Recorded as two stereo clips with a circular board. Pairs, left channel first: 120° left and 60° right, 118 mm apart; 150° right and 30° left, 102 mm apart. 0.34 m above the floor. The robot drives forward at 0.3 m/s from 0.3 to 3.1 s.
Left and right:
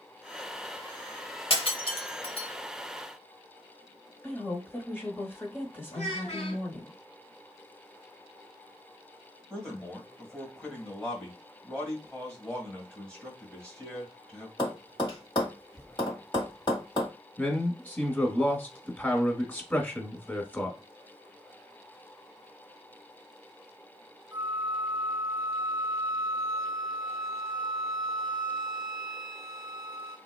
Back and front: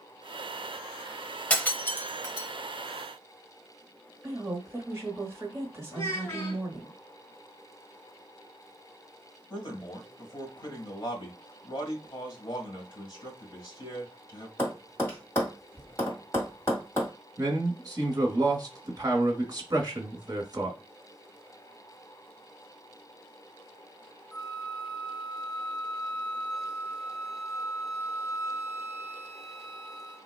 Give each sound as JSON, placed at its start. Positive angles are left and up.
{"t": 1.5, "sound": "breaking glass", "azimuth_deg": 140, "distance_m": 0.6}
{"t": 4.2, "sound": "a woman speaking", "azimuth_deg": 65, "distance_m": 1.1}
{"t": 5.9, "sound": "a child speaking", "azimuth_deg": 150, "distance_m": 1.9}
{"t": 9.5, "sound": "a man speaking", "azimuth_deg": -160, "distance_m": 1.5}
{"t": 14.6, "sound": "tapping", "azimuth_deg": 150, "distance_m": 1.8}
{"t": 17.4, "sound": "a man speaking", "azimuth_deg": 55, "distance_m": 1.1}
{"t": 24.3, "sound": "a flute", "azimuth_deg": -140, "distance_m": 1.1}